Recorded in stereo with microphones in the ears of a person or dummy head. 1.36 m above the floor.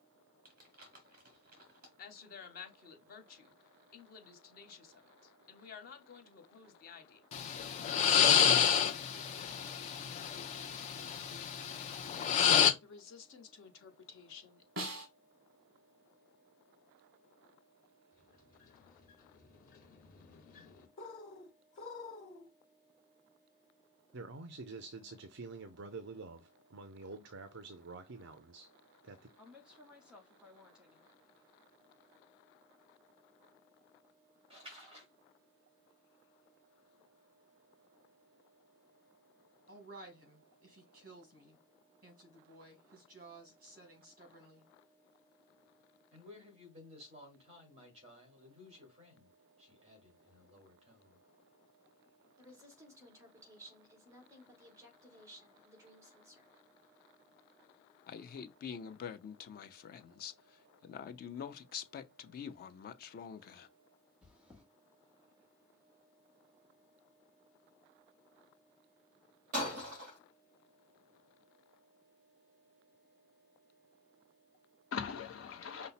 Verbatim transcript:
As to their immaculate virtue, England is tenacious of it, and we are not going to oppose the idea. The resistance to interpretation. There always existed such a feeling of brotherly love among the old trappers of the Rocky Mountains that the... I'll mix for myself if I want any. I'll ride him if he kills me, answered the boy, his jaws setting stubbornly. And where have you been this long time, my child, and who's your friend? She added in a lower tone. The resistance to interpretation is nothing but the objectivation of the dream sensor. I hate being a burden to my friends, and I do not expect to be one much longer.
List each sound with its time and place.
0.5 s crumpling: 50° right (ahead or behind), 1.4 m
2.0 s a woman speaking: 55° left (ahead or behind), 1.2 m
7.3 s snoring: 45° left (ahead or behind), 0.5 m
12.8 s a woman speaking: 75° left (ahead or behind), 1.2 m
14.8 s a snare drum: 65° right (ahead or behind), 1.1 m
18.1 s a sliding door: 50° left (ahead or behind), 1.1 m
21.0 s a bird: 40° left (ahead or behind), 1.2 m
24.1 s a man speaking: 70° right (ahead or behind), 0.5 m
29.4 s a woman speaking: 10° right (ahead or behind), 0.8 m
34.5 s a splash: 35° right (ahead or behind), 2.0 m
39.7 s a woman speaking: 50° right (ahead or behind), 1.7 m
46.1 s a man speaking: 35° right (ahead or behind), 1.9 m
52.4 s a woman speaking: 20° right (ahead or behind), 1.7 m
58.1 s a man speaking: 55° left (ahead or behind), 0.7 m
64.2 s chewing: 5° right (ahead or behind), 1.0 m
69.5 s breaking glass: 50° right (ahead or behind), 3.5 m
74.9 s a splash: 70° left (ahead or behind), 0.7 m